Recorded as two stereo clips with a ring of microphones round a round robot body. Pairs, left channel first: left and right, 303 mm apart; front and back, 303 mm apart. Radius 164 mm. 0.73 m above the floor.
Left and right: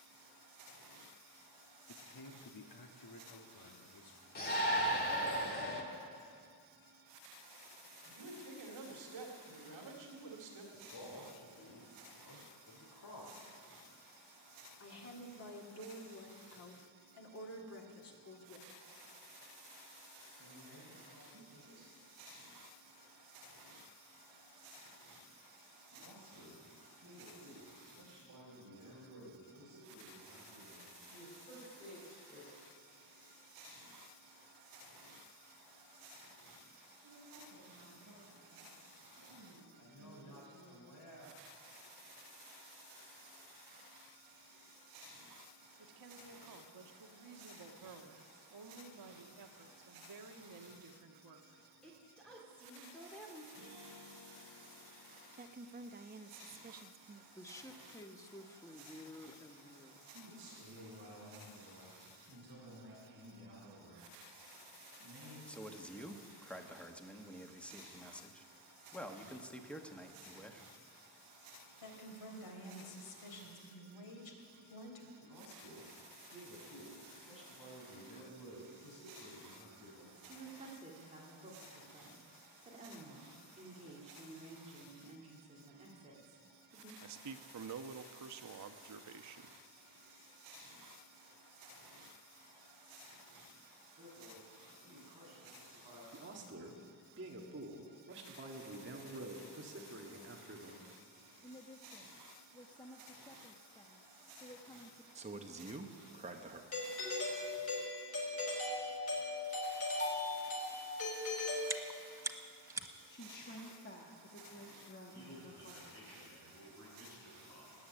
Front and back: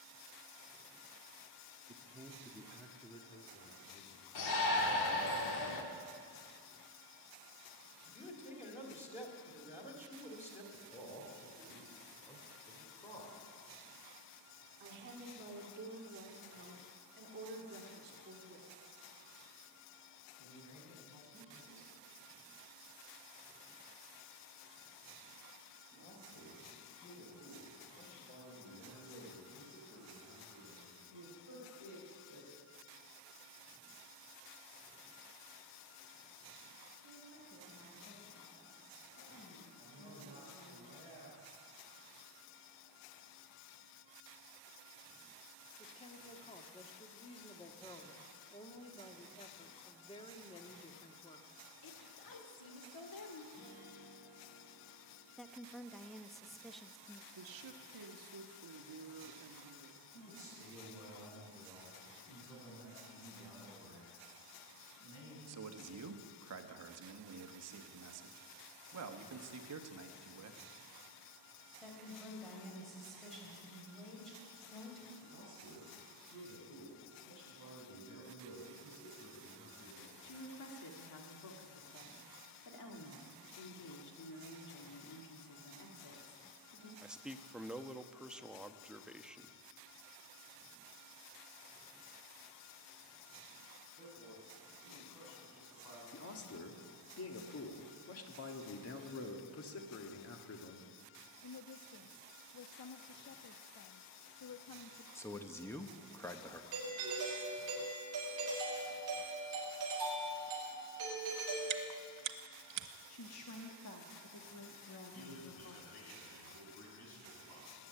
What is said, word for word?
It came to be accurately outlined. You had taken another step, Peter. You would have stepped the ball. The handed by a door walked out and ordered breakfast forthwith. Was to reasonable early only by the effort of very many different workers. It does seem as though they're... That confirmed Diana's suspicions. The ship came swiftly nearer and nearer. So it is you? Cried the herdsman when he had received the message. Well, you can sleep here tonight if you wish. That confirmed Diana's suspicions and enraged wonder. She requested to have the books prepared, but Eleanor, engaged in arranging the entrances and exits. I speak from no little personal observation. Osler, being a fool, rushed violently down the road, vociferating after them. In the distance were some of the shepherds then. So it is you? Cried the hermit. She shrank back with a great groan.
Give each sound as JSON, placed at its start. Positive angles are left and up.
{"t": 1.9, "sound": "a man speaking", "azimuth_deg": 110, "distance_m": 1.1}
{"t": 4.3, "sound": "a shout", "azimuth_deg": 25, "distance_m": 2.0}
{"t": 8.0, "sound": "a man speaking", "azimuth_deg": -70, "distance_m": 3.0}
{"t": 10.7, "sound": "a man speaking", "azimuth_deg": 75, "distance_m": 2.5}
{"t": 14.8, "sound": "a woman speaking", "azimuth_deg": 120, "distance_m": 2.5}
{"t": 20.4, "sound": "a man speaking", "azimuth_deg": -35, "distance_m": 6.0}
{"t": 25.9, "sound": "a man speaking", "azimuth_deg": -45, "distance_m": 4.5}
{"t": 31.1, "sound": "a woman speaking", "azimuth_deg": 15, "distance_m": 4.5}
{"t": 37.0, "sound": "a woman speaking", "azimuth_deg": -45, "distance_m": 4.0}
{"t": 39.8, "sound": "a man speaking", "azimuth_deg": 105, "distance_m": 3.5}
{"t": 45.8, "sound": "a woman speaking", "azimuth_deg": -70, "distance_m": 1.4}
{"t": 51.8, "sound": "a woman speaking", "azimuth_deg": 5, "distance_m": 2.5}
{"t": 53.5, "sound": "a guitar", "azimuth_deg": -35, "distance_m": 7.0}
{"t": 55.4, "sound": "a woman speaking", "azimuth_deg": -90, "distance_m": 0.7}
{"t": 57.4, "sound": "a woman speaking", "azimuth_deg": 170, "distance_m": 1.3}
{"t": 60.1, "sound": "a man speaking", "azimuth_deg": -30, "distance_m": 7.0}
{"t": 65.5, "sound": "a man speaking", "azimuth_deg": 175, "distance_m": 1.2}
{"t": 71.8, "sound": "a woman speaking", "azimuth_deg": 90, "distance_m": 3.0}
{"t": 75.2, "sound": "a man speaking", "azimuth_deg": 60, "distance_m": 5.0}
{"t": 80.2, "sound": "a woman speaking", "azimuth_deg": -20, "distance_m": 2.0}
{"t": 87.0, "sound": "a man speaking", "azimuth_deg": -95, "distance_m": 0.8}
{"t": 94.0, "sound": "a man speaking", "azimuth_deg": -20, "distance_m": 6.5}
{"t": 96.1, "sound": "a man speaking", "azimuth_deg": -35, "distance_m": 1.7}
{"t": 101.4, "sound": "a woman speaking", "azimuth_deg": 15, "distance_m": 0.6}
{"t": 105.2, "sound": "a man speaking", "azimuth_deg": -70, "distance_m": 0.9}
{"t": 106.7, "sound": "a doorbell", "azimuth_deg": 130, "distance_m": 5.0}
{"t": 111.7, "sound": "chewing", "azimuth_deg": -170, "distance_m": 0.9}
{"t": 113.1, "sound": "a woman speaking", "azimuth_deg": 35, "distance_m": 1.0}
{"t": 115.1, "sound": "a man speaking", "azimuth_deg": 10, "distance_m": 6.5}